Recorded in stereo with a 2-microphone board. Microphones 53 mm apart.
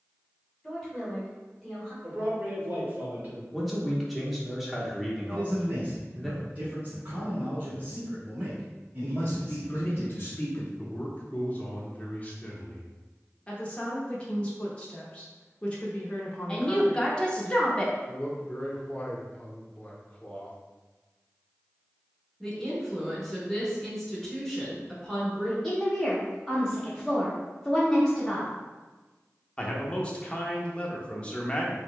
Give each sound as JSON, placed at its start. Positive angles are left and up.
{"t": 0.6, "sound": "a woman speaking", "side_deg": 5, "distance_m": 1.4}
{"t": 2.0, "sound": "a man speaking", "side_deg": -30, "distance_m": 1.5}
{"t": 3.5, "sound": "a man speaking", "side_deg": 0, "distance_m": 0.9}
{"t": 5.3, "sound": "a man speaking", "side_deg": -35, "distance_m": 1.4}
{"t": 9.0, "sound": "a man speaking", "side_deg": 35, "distance_m": 1.0}
{"t": 10.8, "sound": "a man speaking", "side_deg": 30, "distance_m": 0.9}
{"t": 13.5, "sound": "a woman speaking", "side_deg": 20, "distance_m": 0.8}
{"t": 16.5, "sound": "a woman speaking", "side_deg": 15, "distance_m": 0.7}
{"t": 18.1, "sound": "a man speaking", "side_deg": 25, "distance_m": 0.9}
{"t": 22.4, "sound": "a woman speaking", "side_deg": 5, "distance_m": 1.8}
{"t": 25.6, "sound": "a woman speaking", "side_deg": 0, "distance_m": 0.9}
{"t": 29.6, "sound": "a man speaking", "side_deg": 20, "distance_m": 0.7}